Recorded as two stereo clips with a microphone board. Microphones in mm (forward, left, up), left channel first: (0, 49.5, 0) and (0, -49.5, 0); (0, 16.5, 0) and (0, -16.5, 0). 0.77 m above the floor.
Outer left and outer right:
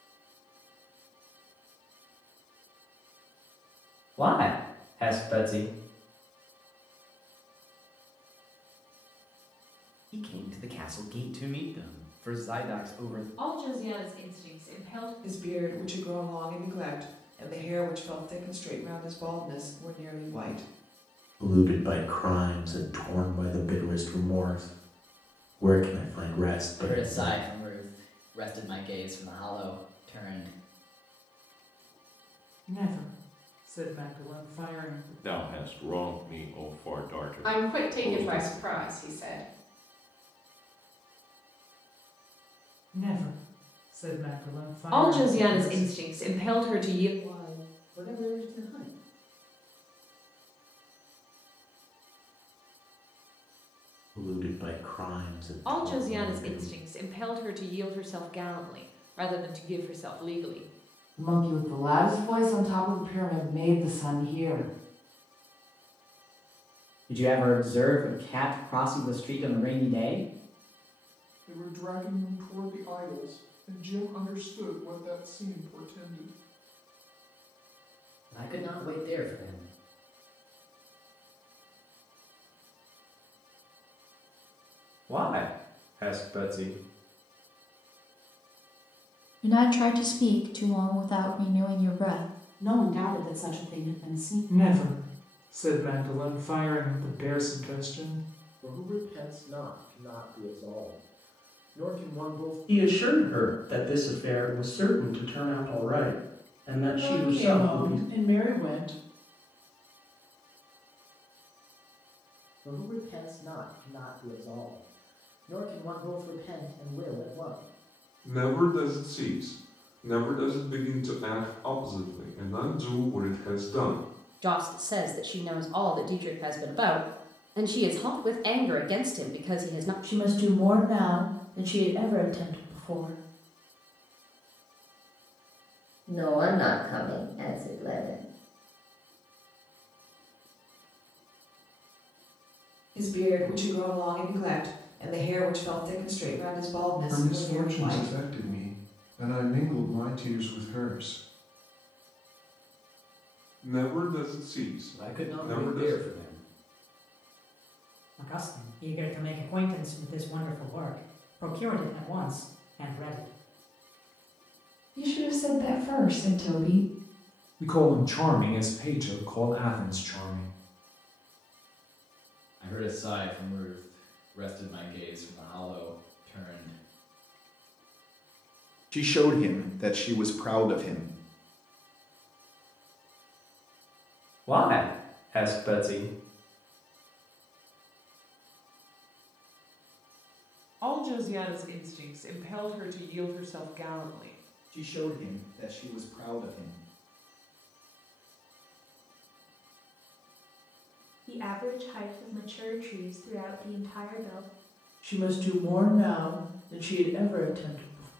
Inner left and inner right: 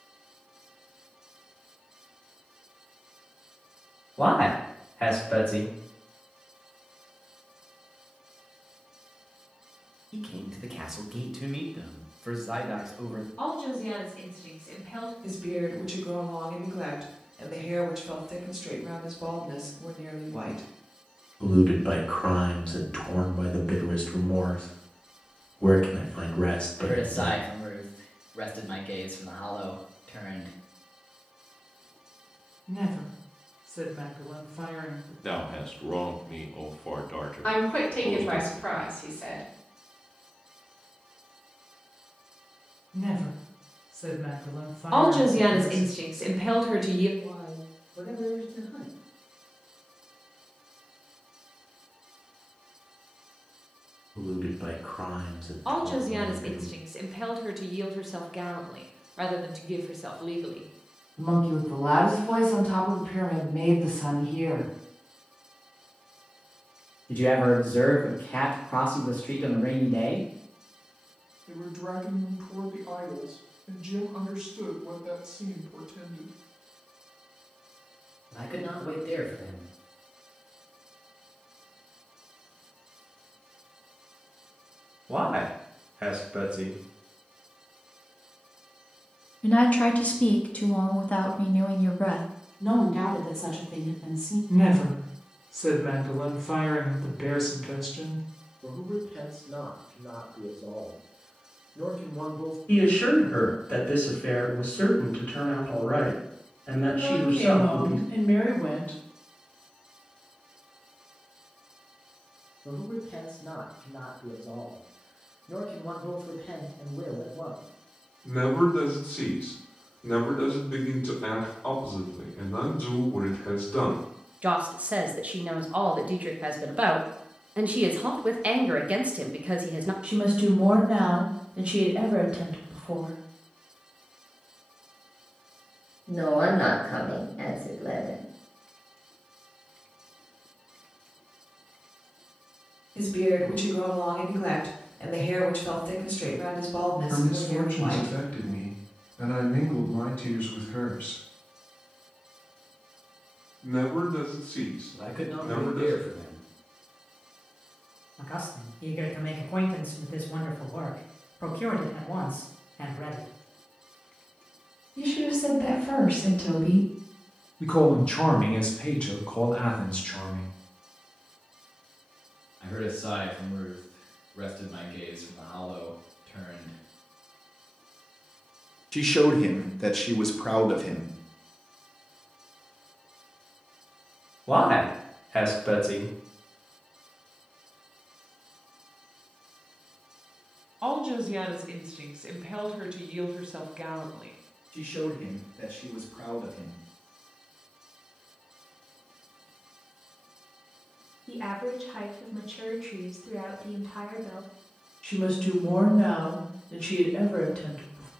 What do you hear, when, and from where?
4.2 s a man speaking: 55° left (ahead or behind), 2 m
10.1 s a man speaking: 5° right (ahead or behind), 0.7 m
13.4 s a woman speaking: 60° left (ahead or behind), 1.6 m
15.2 s a woman speaking: 5° right (ahead or behind), 1.2 m
21.4 s a man speaking: 35° left (ahead or behind), 1.0 m
26.8 s a man speaking: 55° left (ahead or behind), 0.9 m
32.7 s a woman speaking: 15° left (ahead or behind), 1.1 m
35.2 s a man speaking: 20° left (ahead or behind), 0.6 m
37.4 s a woman speaking: 45° left (ahead or behind), 1.7 m
42.9 s a woman speaking: 10° left (ahead or behind), 1.7 m
44.9 s a woman speaking: 5° right (ahead or behind), 0.7 m
47.2 s a man speaking: 70° left (ahead or behind), 1.7 m
54.1 s a man speaking: 15° left (ahead or behind), 1.2 m
55.6 s a woman speaking: 5° right (ahead or behind), 0.6 m
61.2 s a woman speaking: 55° left (ahead or behind), 1.9 m
67.1 s a man speaking: 55° left (ahead or behind), 1.6 m
71.5 s a woman speaking: 20° right (ahead or behind), 0.9 m
78.3 s a man speaking: 40° left (ahead or behind), 1.3 m
85.1 s a man speaking: 30° right (ahead or behind), 0.7 m
89.4 s a woman speaking: 45° left (ahead or behind), 0.6 m
92.6 s a woman speaking: 15° left (ahead or behind), 1.0 m
94.5 s a woman speaking: 5° left (ahead or behind), 1.5 m
98.6 s a man speaking: centre (ahead or behind), 1.5 m
102.7 s a woman speaking: 60° left (ahead or behind), 2 m
107.0 s a woman speaking: 55° left (ahead or behind), 1.2 m
112.7 s a man speaking: 30° left (ahead or behind), 0.7 m
118.2 s a man speaking: 65° left (ahead or behind), 1.8 m
124.4 s a woman speaking: 45° right (ahead or behind), 0.5 m
130.0 s a woman speaking: 35° right (ahead or behind), 1.0 m
136.1 s a woman speaking: 55° left (ahead or behind), 1.1 m
142.9 s a woman speaking: 70° left (ahead or behind), 1.7 m
147.1 s a man speaking: 70° left (ahead or behind), 1.8 m
153.6 s a man speaking: 35° left (ahead or behind), 1.5 m
154.9 s a man speaking: 15° left (ahead or behind), 0.9 m
158.2 s a man speaking: 70° left (ahead or behind), 1.0 m
165.0 s a woman speaking: 55° left (ahead or behind), 1.9 m
167.6 s a man speaking: 35° left (ahead or behind), 0.6 m
172.6 s a man speaking: 45° left (ahead or behind), 2 m
178.9 s a man speaking: 10° left (ahead or behind), 0.5 m
184.5 s a man speaking: 20° left (ahead or behind), 0.9 m
190.8 s a woman speaking: 30° right (ahead or behind), 0.6 m
194.7 s a man speaking: 75° left (ahead or behind), 1.6 m
201.3 s a woman speaking: centre (ahead or behind), 1.5 m
205.0 s a woman speaking: 25° left (ahead or behind), 1.3 m